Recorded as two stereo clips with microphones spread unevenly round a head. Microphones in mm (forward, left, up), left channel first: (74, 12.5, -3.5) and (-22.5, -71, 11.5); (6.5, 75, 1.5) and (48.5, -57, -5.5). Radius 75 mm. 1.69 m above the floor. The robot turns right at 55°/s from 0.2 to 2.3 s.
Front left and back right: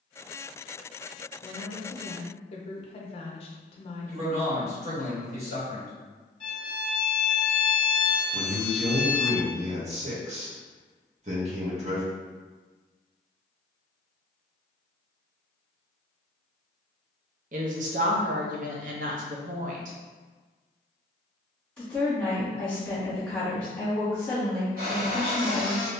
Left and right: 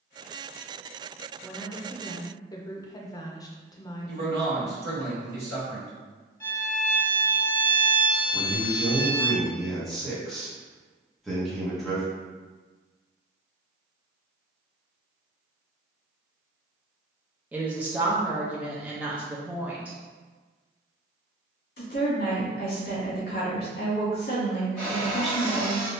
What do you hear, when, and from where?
1.4 s a woman speaking: 20° left, 0.5 m; by 5.1 s 65° left, 0.5 m
4.1 s a man speaking: 105° right, 1.8 m
6.4 s a violin: 60° left, 0.9 m
8.3 s a man speaking: 165° right, 1.0 m
17.5 s a woman speaking: 155° right, 0.7 m
21.8 s a woman speaking: 125° left, 1.5 m
24.8 s a cupboard door: 165° right, 1.8 m